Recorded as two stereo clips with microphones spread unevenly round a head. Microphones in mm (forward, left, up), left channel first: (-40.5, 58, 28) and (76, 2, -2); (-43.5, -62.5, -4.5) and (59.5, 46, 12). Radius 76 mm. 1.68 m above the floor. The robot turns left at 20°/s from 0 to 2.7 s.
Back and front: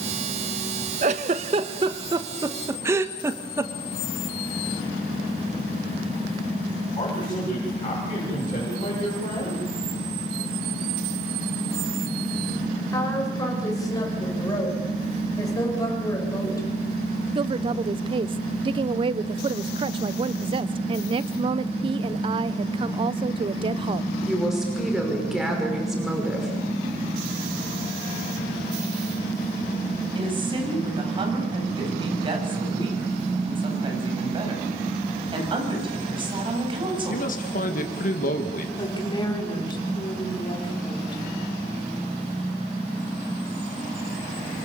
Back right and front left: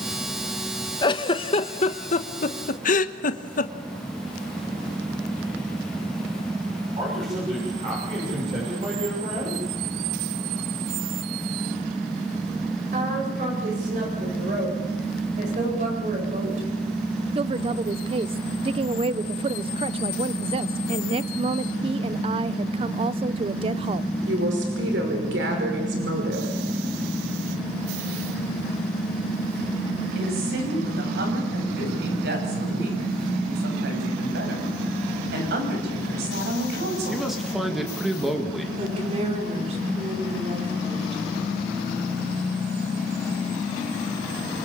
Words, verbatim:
Ours promptly snubbed his road, as though Buck were a boat. Ilver doubled his pace, digging away with the foot of his crutch like one possessed, and next moment he and I had come also to a dead halt. You will speedily gather its motive. In a city with one hundred fifty deaths a week, sometimes even better, an undertaker sat on the council. You must find it pretty lonely. Like the mariners.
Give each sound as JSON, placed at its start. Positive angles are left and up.
{"t": 1.0, "sound": "a giggle", "azimuth_deg": -75, "distance_m": 1.1}
{"t": 7.0, "sound": "a man speaking", "azimuth_deg": 105, "distance_m": 7.5}
{"t": 12.9, "sound": "a woman speaking", "azimuth_deg": 90, "distance_m": 9.5}
{"t": 17.4, "sound": "a woman speaking", "azimuth_deg": 25, "distance_m": 0.6}
{"t": 24.2, "sound": "a woman speaking", "azimuth_deg": 65, "distance_m": 5.5}
{"t": 30.1, "sound": "a woman speaking", "azimuth_deg": 30, "distance_m": 8.5}
{"t": 37.1, "sound": "a man speaking", "azimuth_deg": 135, "distance_m": 2.5}
{"t": 38.8, "sound": "a woman speaking", "azimuth_deg": 100, "distance_m": 6.0}